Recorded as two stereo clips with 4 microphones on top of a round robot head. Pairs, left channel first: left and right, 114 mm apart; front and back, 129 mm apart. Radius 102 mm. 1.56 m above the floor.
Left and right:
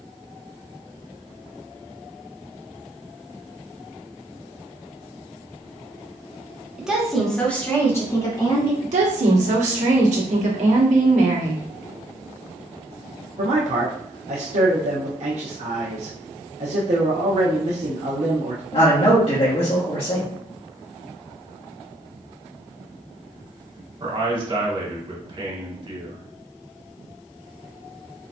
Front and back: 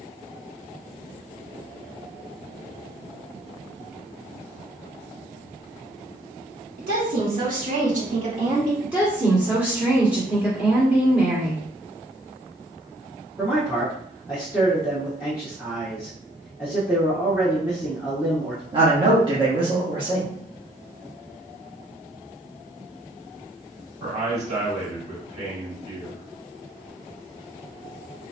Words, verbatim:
It does seem so strange to think of Anne be- It does seem so strange to think of Anne being married. For my part, I stared at them with anxious eyes, as if they were already missing a limb or two. Not a note, do they whistle or sing? Her eyes dilated with pain and fear.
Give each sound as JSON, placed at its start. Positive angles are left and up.
{"t": 6.8, "sound": "a woman speaking", "azimuth_deg": -170, "distance_m": 2.0}
{"t": 8.8, "sound": "a woman speaking", "azimuth_deg": -100, "distance_m": 1.2}
{"t": 13.4, "sound": "a man speaking", "azimuth_deg": -100, "distance_m": 0.8}
{"t": 18.7, "sound": "a man speaking", "azimuth_deg": 125, "distance_m": 1.3}
{"t": 24.0, "sound": "a man speaking", "azimuth_deg": -135, "distance_m": 2.0}